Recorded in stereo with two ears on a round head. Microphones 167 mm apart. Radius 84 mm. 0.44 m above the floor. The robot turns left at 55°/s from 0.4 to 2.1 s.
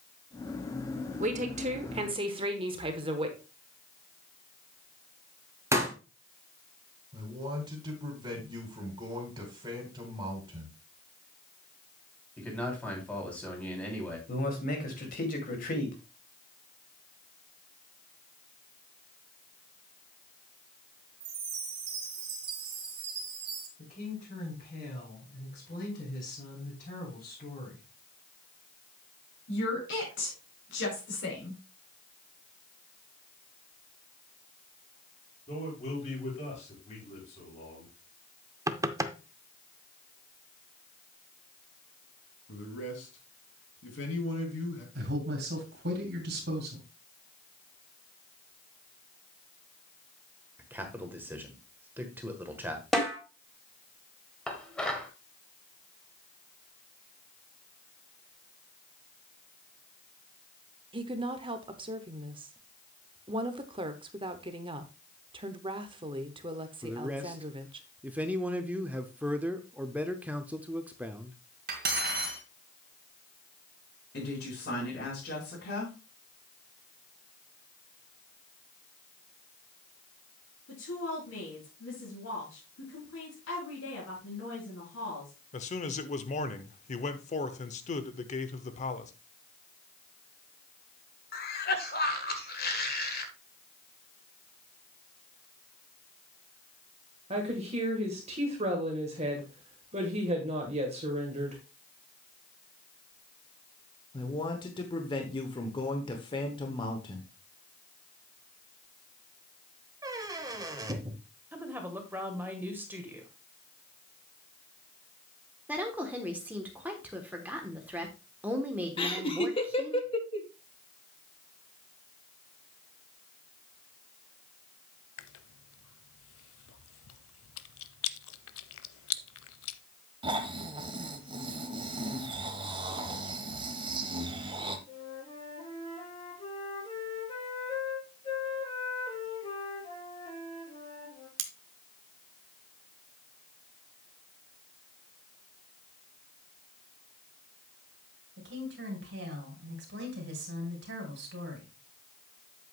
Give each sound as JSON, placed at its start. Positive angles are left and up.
{"t": 1.2, "sound": "a woman speaking", "azimuth_deg": -80, "distance_m": 1.3}
{"t": 5.7, "sound": "a pop", "side_deg": -15, "distance_m": 1.9}
{"t": 7.1, "sound": "a man speaking", "side_deg": -20, "distance_m": 2.5}
{"t": 12.4, "sound": "a man speaking", "side_deg": 10, "distance_m": 3.5}
{"t": 14.3, "sound": "a man speaking", "side_deg": 50, "distance_m": 2.5}
{"t": 21.2, "sound": "a chime", "side_deg": -60, "distance_m": 1.9}
{"t": 23.8, "sound": "a woman speaking", "side_deg": 45, "distance_m": 4.0}
{"t": 29.5, "sound": "a woman speaking", "side_deg": 75, "distance_m": 5.0}
{"t": 35.5, "sound": "a man speaking", "side_deg": 35, "distance_m": 5.0}
{"t": 38.7, "sound": "knocking", "side_deg": -15, "distance_m": 0.5}
{"t": 42.5, "sound": "a man speaking", "side_deg": 70, "distance_m": 3.0}
{"t": 45.0, "sound": "a man speaking", "side_deg": -60, "distance_m": 3.0}
{"t": 50.6, "sound": "a man speaking", "side_deg": -10, "distance_m": 1.5}
{"t": 52.9, "sound": "a snare drum", "side_deg": 0, "distance_m": 2.5}
{"t": 54.5, "sound": "dishes clattering", "side_deg": 5, "distance_m": 1.4}
{"t": 60.9, "sound": "a woman speaking", "side_deg": -25, "distance_m": 0.9}
{"t": 66.8, "sound": "a man speaking", "side_deg": -10, "distance_m": 0.7}
{"t": 71.7, "sound": "cutlery clinking", "side_deg": -55, "distance_m": 2.0}
{"t": 74.1, "sound": "a woman speaking", "side_deg": 60, "distance_m": 4.5}
{"t": 80.7, "sound": "a woman speaking", "side_deg": 80, "distance_m": 4.0}
{"t": 85.5, "sound": "a man speaking", "side_deg": 40, "distance_m": 1.0}
{"t": 91.3, "sound": "a cough", "side_deg": 55, "distance_m": 1.7}
{"t": 97.3, "sound": "a woman speaking", "side_deg": -35, "distance_m": 1.6}
{"t": 104.1, "sound": "a man speaking", "side_deg": 25, "distance_m": 1.1}
{"t": 110.0, "sound": "a squeak", "side_deg": -20, "distance_m": 0.8}
{"t": 111.5, "sound": "a woman speaking", "side_deg": -10, "distance_m": 1.7}
{"t": 115.7, "sound": "a woman speaking", "side_deg": -10, "distance_m": 1.2}
{"t": 119.0, "sound": "laughter", "side_deg": 30, "distance_m": 1.1}
{"t": 125.2, "sound": "chewing", "side_deg": 90, "distance_m": 0.6}
{"t": 130.2, "sound": "snoring", "side_deg": -25, "distance_m": 1.0}
{"t": 134.9, "sound": "a flute", "side_deg": 30, "distance_m": 4.5}
{"t": 141.4, "sound": "cutlery clinking", "side_deg": -70, "distance_m": 1.0}
{"t": 148.4, "sound": "a woman speaking", "side_deg": -65, "distance_m": 3.0}